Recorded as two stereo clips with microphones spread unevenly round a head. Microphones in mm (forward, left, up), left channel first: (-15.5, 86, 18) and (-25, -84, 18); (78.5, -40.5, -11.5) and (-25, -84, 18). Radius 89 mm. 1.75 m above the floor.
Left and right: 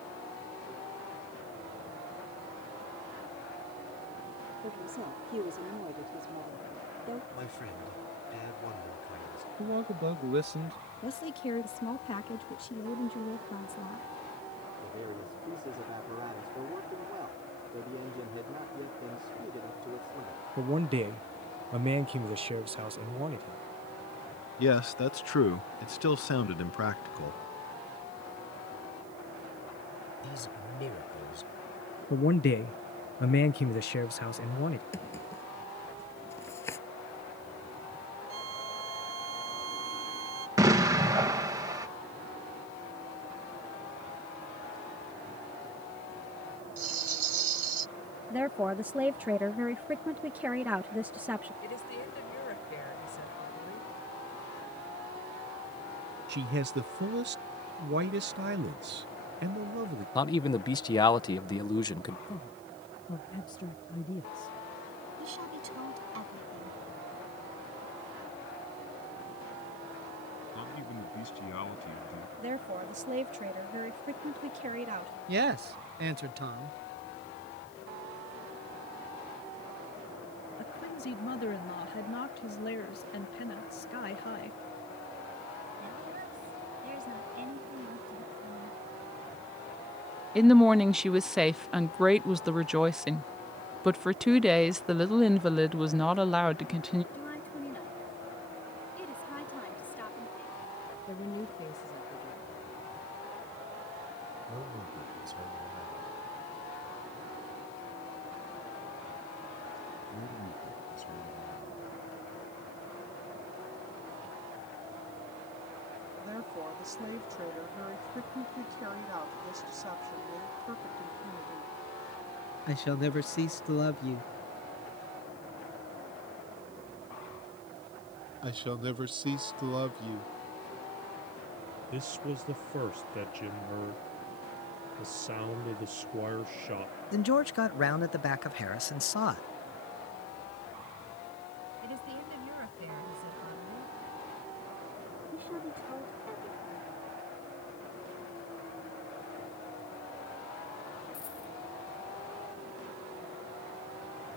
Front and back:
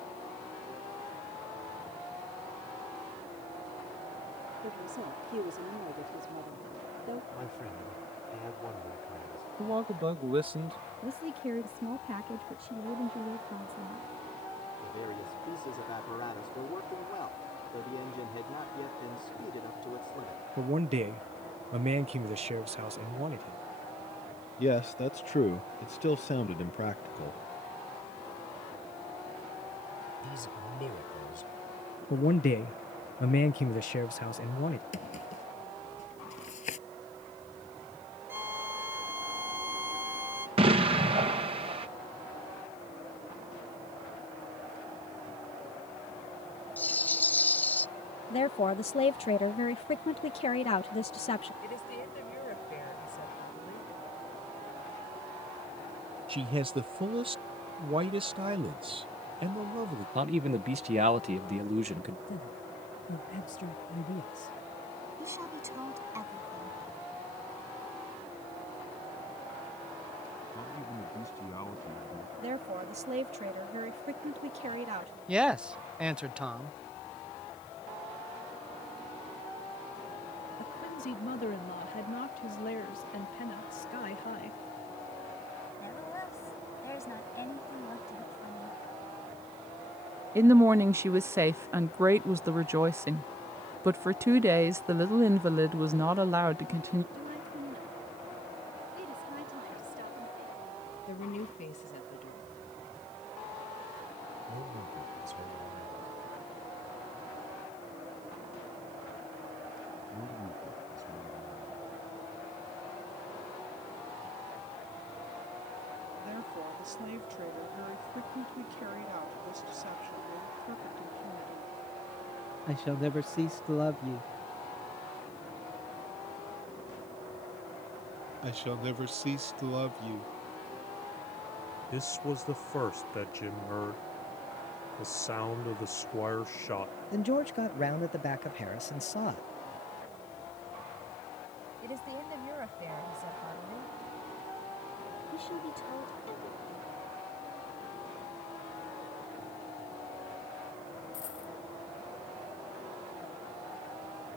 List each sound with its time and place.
4.6 s a woman speaking: 150° right
7.3 s a man speaking: 110° left
9.6 s a man speaking: 120° right
11.0 s a woman speaking: 145° left
14.8 s a man speaking: 25° right
20.6 s a man speaking: 150° right
24.6 s a man speaking: 80° left
30.2 s a man speaking: 50° left
32.1 s a man speaking: 55° left
34.9 s a drawer: 10° left
38.3 s a violin: 90° right
40.6 s an explosion: 160° right
46.8 s a rattle: 60° right
48.3 s a woman speaking: 10° right
51.6 s a woman speaking: 55° left
56.3 s a man speaking: 120° right
60.1 s a man speaking: 155° left
62.3 s a man speaking: 20° left
65.2 s a woman speaking: 95° right
70.5 s a man speaking: 100° left
72.4 s a woman speaking: 140° right
75.3 s a man speaking: 90° right
80.6 s a woman speaking: 50° left
85.8 s a woman speaking: 45° right
90.3 s a woman speaking: straight behind
97.1 s a woman speaking: 165° left
101.1 s a woman speaking: 15° left
104.5 s a man speaking: 160° right
110.1 s a man speaking: 130° left
116.2 s a woman speaking: 160° right
122.7 s a man speaking: 115° left
128.4 s a man speaking: 155° right
131.9 s a man speaking: 45° right
137.1 s a man speaking: 75° left
141.8 s a woman speaking: 100° right
145.3 s a woman speaking: 10° right
151.1 s a dropped coin: 20° left